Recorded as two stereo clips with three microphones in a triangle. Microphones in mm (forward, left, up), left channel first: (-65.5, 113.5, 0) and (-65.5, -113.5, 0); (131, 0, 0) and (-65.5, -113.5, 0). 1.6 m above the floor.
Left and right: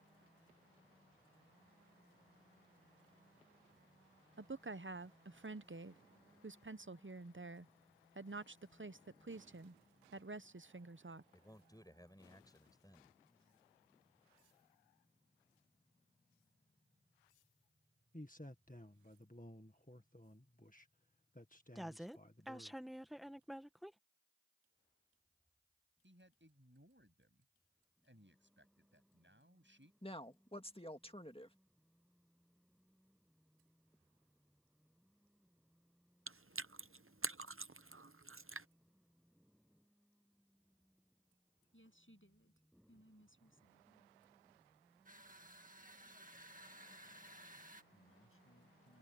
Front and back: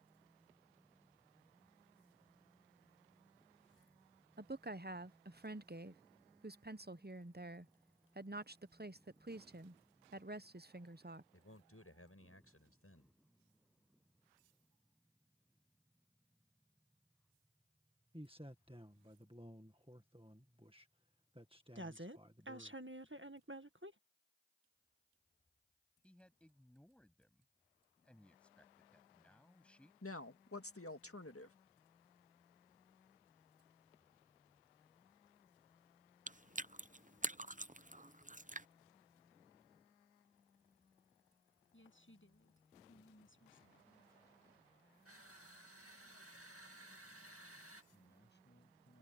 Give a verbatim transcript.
A book I have, a friend gave, whose pencil here and there had notched the place that pleased him, at rest his fingers are. It won't do to have any accidents then. He sat down by the blown hawthorn bush that stands Does it? by the asked Henrietta enigmatically. He had ignored them, and he expected that now she... Now, what's the alternative? Yes, she did. You miss herself.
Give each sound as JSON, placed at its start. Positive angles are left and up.
{"t": 4.4, "sound": "a woman speaking", "azimuth_deg": -110}
{"t": 11.3, "sound": "a man speaking", "azimuth_deg": 15}
{"t": 18.1, "sound": "a man speaking", "azimuth_deg": 145}
{"t": 21.8, "sound": "a woman speaking", "azimuth_deg": 180}
{"t": 26.0, "sound": "a man speaking", "azimuth_deg": -55}
{"t": 30.0, "sound": "a woman speaking", "azimuth_deg": 25}
{"t": 36.3, "sound": "chewing", "azimuth_deg": -95}
{"t": 41.7, "sound": "a woman speaking", "azimuth_deg": 60}
{"t": 45.0, "sound": "crushing", "azimuth_deg": -145}
{"t": 47.9, "sound": "a man speaking", "azimuth_deg": 70}